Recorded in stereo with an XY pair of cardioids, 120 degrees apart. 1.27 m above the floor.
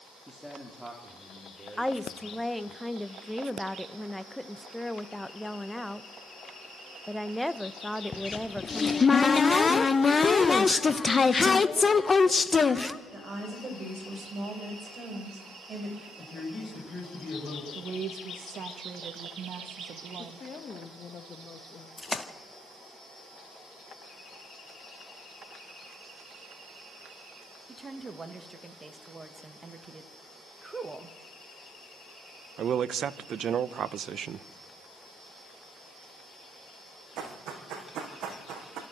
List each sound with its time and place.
0.3 s a man speaking: 5° left, 2.5 m; by 2.8 s 15° right, 5.5 m
1.8 s a woman speaking: 5° left, 0.9 m
8.1 s a cupboard door: 30° left, 1.0 m
13.1 s a woman speaking: 30° right, 5.5 m
16.2 s a man speaking: 25° left, 7 m
17.8 s a woman speaking: 50° right, 2.0 m
20.2 s a woman speaking: 40° left, 1.4 m
22.0 s a splash: 30° left, 1.4 m
27.7 s a woman speaking: 25° right, 1.8 m
32.6 s a man speaking: 50° right, 0.8 m
37.2 s running footsteps: 55° right, 5.5 m